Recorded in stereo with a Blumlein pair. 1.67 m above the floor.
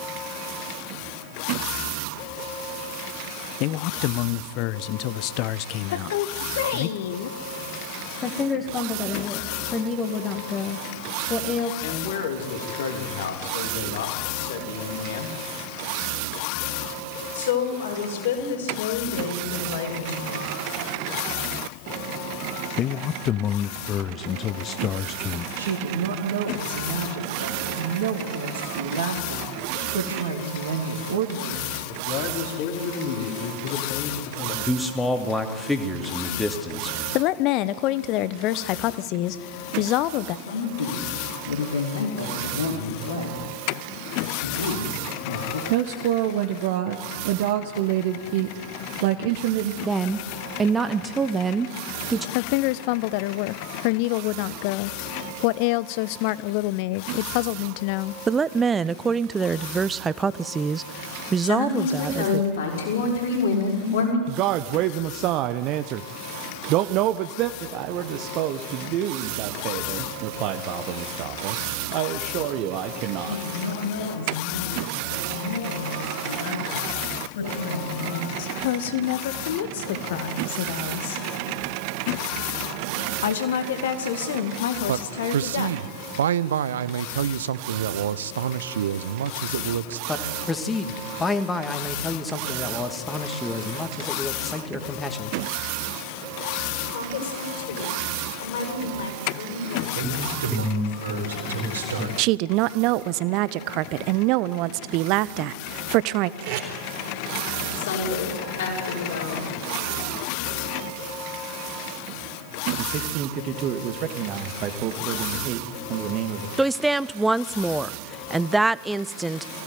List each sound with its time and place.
3.6 s a man speaking: 40° left, 0.6 m
5.9 s a woman speaking: 55° left, 1.5 m
8.2 s a woman speaking: 20° left, 2.0 m
11.8 s a man speaking: 55° left, 3 m
17.4 s a woman speaking: 60° left, 6 m
22.8 s a man speaking: 30° left, 0.7 m
25.6 s a woman speaking: 55° right, 3 m
31.9 s a man speaking: 50° left, 3.5 m
34.7 s a man speaking: 5° left, 2.5 m
37.1 s a woman speaking: 40° left, 0.9 m
40.5 s a man speaking: 70° left, 3 m
45.7 s a woman speaking: 50° right, 1.1 m
49.8 s a woman speaking: 15° right, 1.0 m
52.4 s a woman speaking: 45° left, 0.6 m
58.3 s a woman speaking: 20° right, 0.6 m
61.4 s a woman speaking: 55° left, 6 m
64.3 s a man speaking: 40° right, 0.7 m
67.6 s a man speaking: 40° right, 1.2 m
73.2 s a woman speaking: 60° left, 8 m
78.4 s a woman speaking: 55° left, 1.5 m
83.2 s a woman speaking: 60° left, 2.5 m
84.9 s a man speaking: 60° right, 0.8 m
90.1 s a man speaking: 10° left, 2 m
96.8 s a woman speaking: 60° left, 7 m
100.0 s a man speaking: 65° right, 4.5 m
102.2 s a woman speaking: 40° right, 0.7 m
106.4 s tape being pulled: 45° right, 4 m
107.7 s a woman speaking: 60° left, 7 m
112.8 s a man speaking: 35° right, 1.7 m
116.6 s a woman speaking: 10° right, 0.6 m